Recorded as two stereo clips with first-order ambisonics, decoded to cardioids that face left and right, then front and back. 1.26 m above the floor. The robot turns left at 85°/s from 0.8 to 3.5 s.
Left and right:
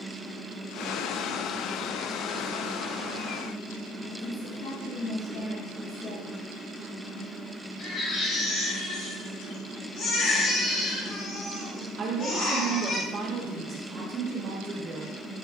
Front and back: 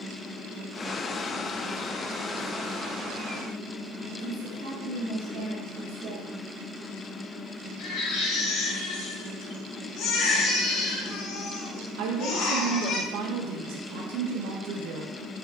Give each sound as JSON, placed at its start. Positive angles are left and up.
{"t": 4.1, "sound": "a woman speaking", "azimuth_deg": 140, "distance_m": 3.5}
{"t": 7.8, "sound": "a baby crying", "azimuth_deg": 40, "distance_m": 2.0}
{"t": 12.0, "sound": "a woman speaking", "azimuth_deg": -155, "distance_m": 1.2}